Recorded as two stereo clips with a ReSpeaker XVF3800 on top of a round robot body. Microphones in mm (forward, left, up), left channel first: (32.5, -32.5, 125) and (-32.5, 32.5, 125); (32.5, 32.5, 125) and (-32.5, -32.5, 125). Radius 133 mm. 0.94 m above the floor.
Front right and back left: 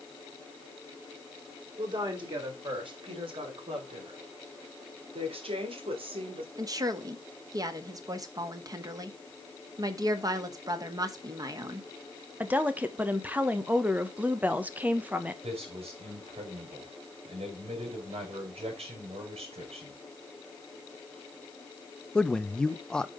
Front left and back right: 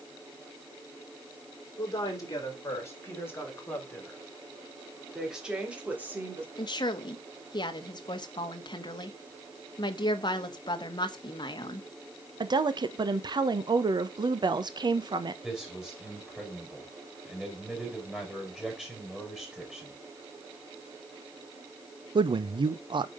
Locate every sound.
1.8 s a woman speaking: 95° left, 4.5 m; by 6.5 s 160° left, 3.5 m
6.5 s a woman speaking: 85° left, 1.5 m
12.4 s a woman speaking: 155° right, 1.3 m
15.4 s a man speaking: 135° left, 5.5 m
22.1 s a man speaking: 125° right, 0.7 m